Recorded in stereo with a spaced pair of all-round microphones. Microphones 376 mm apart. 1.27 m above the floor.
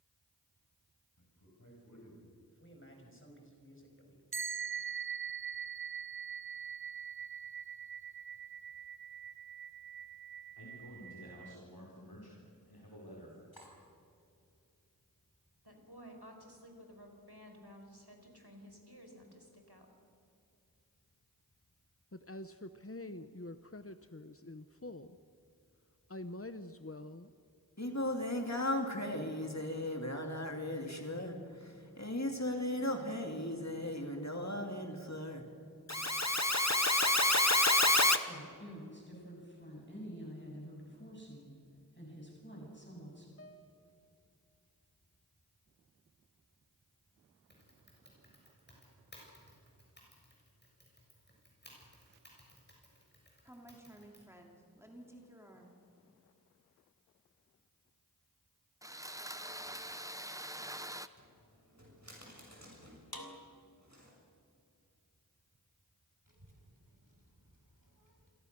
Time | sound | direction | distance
1.2 | a man speaking | 60° left (ahead or behind) | 7 m
2.5 | a man speaking | 35° left (ahead or behind) | 6 m
4.3 | a bell | 70° right (ahead or behind) | 0.7 m
10.6 | a man speaking | 75° left (ahead or behind) | 4.5 m
13.5 | cutlery clinking | 70° left (ahead or behind) | 4.5 m
15.7 | a woman speaking | 90° right | 5 m
22.1 | a woman speaking | 35° left (ahead or behind) | 0.8 m
27.8 | singing | 45° left (ahead or behind) | 2.5 m
35.9 | an alarm | 45° left (ahead or behind) | 1.2 m
38.3 | a woman speaking | 30° left (ahead or behind) | 9.5 m
43.4 | a piano | 35° left (ahead or behind) | 2 m
47.5 | typing on a keyboard | 25° left (ahead or behind) | 7 m
53.5 | a woman speaking | 5° right (ahead or behind) | 3 m
58.8 | sawing | 10° right (ahead or behind) | 0.9 m
61.2 | a cupboard door | 45° right (ahead or behind) | 7 m
63.1 | a snare drum | 70° left (ahead or behind) | 3 m
66.3 | a child speaking | 55° right (ahead or behind) | 5 m